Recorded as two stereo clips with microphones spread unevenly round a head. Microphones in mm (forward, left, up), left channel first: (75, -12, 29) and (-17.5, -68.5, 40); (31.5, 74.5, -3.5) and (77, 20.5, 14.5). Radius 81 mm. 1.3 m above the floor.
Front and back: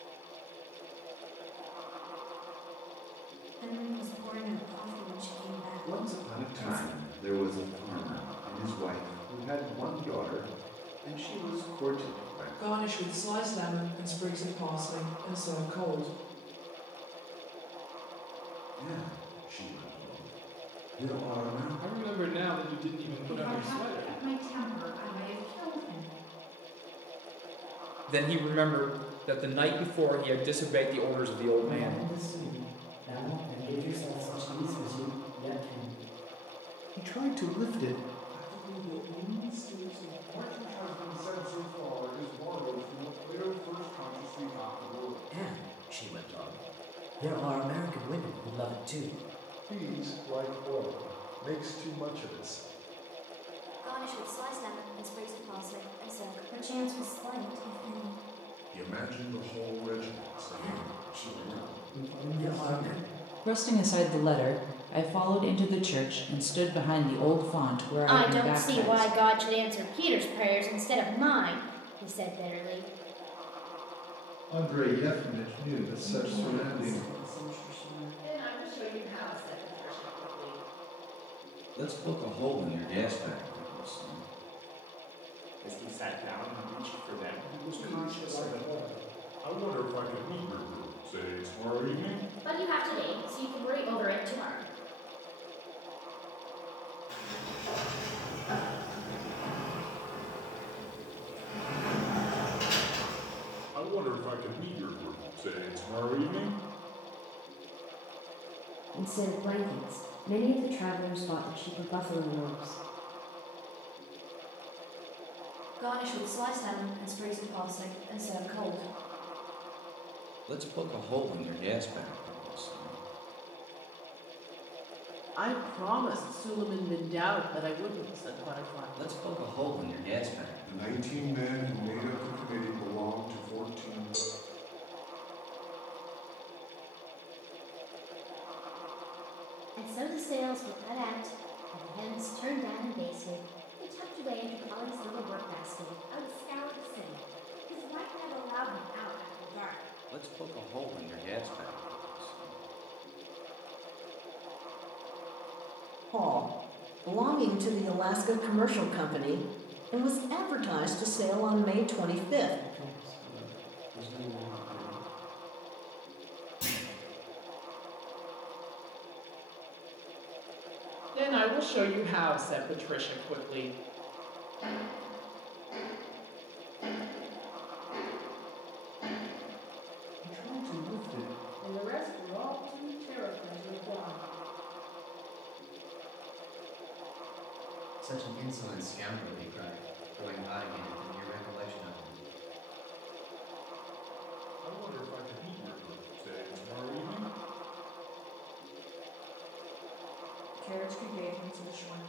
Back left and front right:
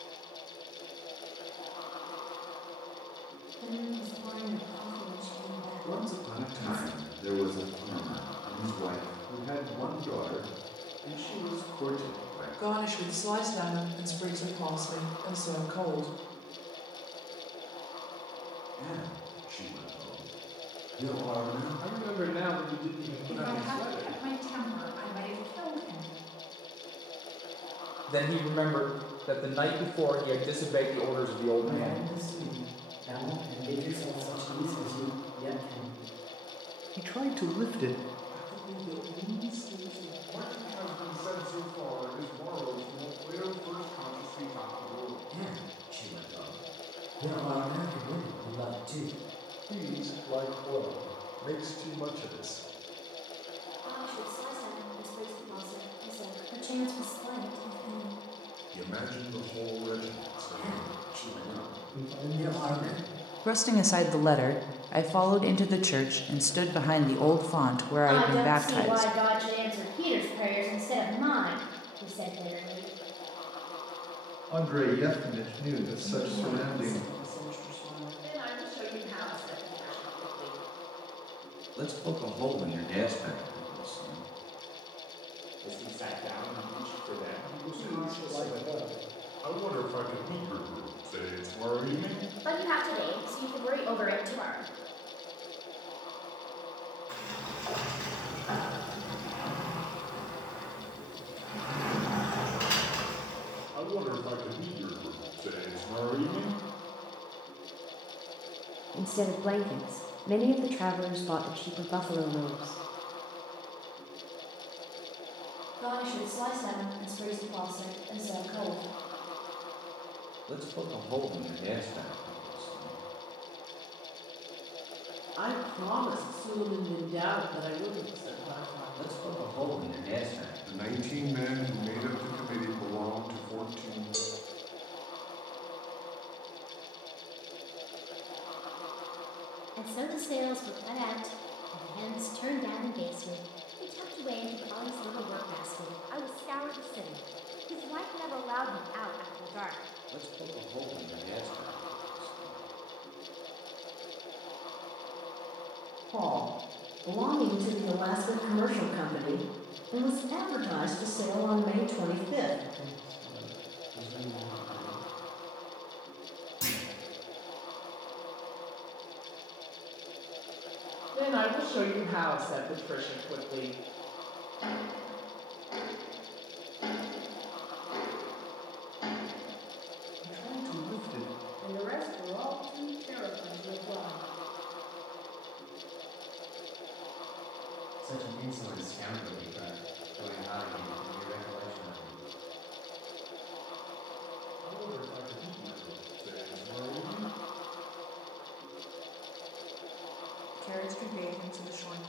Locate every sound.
3.6 s a woman speaking: 160° right, 1.6 m
5.8 s a man speaking: 115° left, 1.2 m
12.6 s a woman speaking: 95° left, 1.5 m
18.8 s a man speaking: 65° left, 1.9 m
21.8 s a man speaking: 155° right, 1.2 m
23.3 s a woman speaking: 40° left, 3 m
28.1 s a man speaking: 155° right, 0.6 m
31.7 s a man speaking: 65° left, 3 m
37.0 s a man speaking: 25° left, 0.7 m
38.3 s a woman speaking: 45° left, 1.8 m
40.3 s a man speaking: 40° left, 2.5 m
45.3 s a man speaking: 70° right, 1.2 m
49.7 s a man speaking: 125° left, 1.2 m
53.8 s a woman speaking: 80° right, 1.2 m
56.5 s a woman speaking: 145° left, 1.2 m
58.7 s a man speaking: 115° left, 1.2 m
60.6 s a man speaking: 50° left, 2 m
61.9 s a man speaking: 25° left, 2.5 m
63.5 s a woman speaking: 80° left, 0.5 m
68.1 s a woman speaking: 115° right, 0.9 m
74.5 s a man speaking: 30° left, 2.5 m
76.0 s a woman speaking: 50° left, 2.5 m
78.2 s a woman speaking: 60° left, 3 m
81.8 s a man speaking: 30° left, 2.5 m
85.6 s a man speaking: 110° right, 1.5 m
87.8 s a man speaking: 25° left, 1.2 m
89.4 s a man speaking: 85° left, 1.8 m
92.5 s a woman speaking: 85° left, 1.8 m
97.1 s a sliding door: 60° left, 3 m
103.8 s a man speaking: 100° right, 1.3 m
108.9 s a woman speaking: 60° left, 0.6 m
115.8 s a woman speaking: 165° right, 1.1 m
120.5 s a man speaking: 115° right, 0.8 m
125.4 s a woman speaking: 70° right, 0.8 m
129.0 s a man speaking: 145° right, 1.5 m
130.7 s a man speaking: 25° left, 1.2 m
134.1 s a cowbell: 45° left, 2.5 m
139.8 s a woman speaking: 140° left, 0.7 m
146.1 s a woman speaking: 35° left, 0.6 m
150.1 s a man speaking: 45° right, 0.7 m
156.1 s a woman speaking: 110° right, 1.0 m
162.6 s a man speaking: 140° right, 1.9 m
166.6 s a clunk: 85° left, 2 m
171.2 s a woman speaking: 125° right, 0.9 m
174.6 s ticking: 100° left, 0.7 m
180.2 s a man speaking: 70° left, 3 m
181.6 s a woman speaking: 75° left, 1.6 m
188.0 s a man speaking: 160° right, 1.9 m
194.6 s a man speaking: 85° right, 1.3 m
200.6 s a woman speaking: 85° left, 1.1 m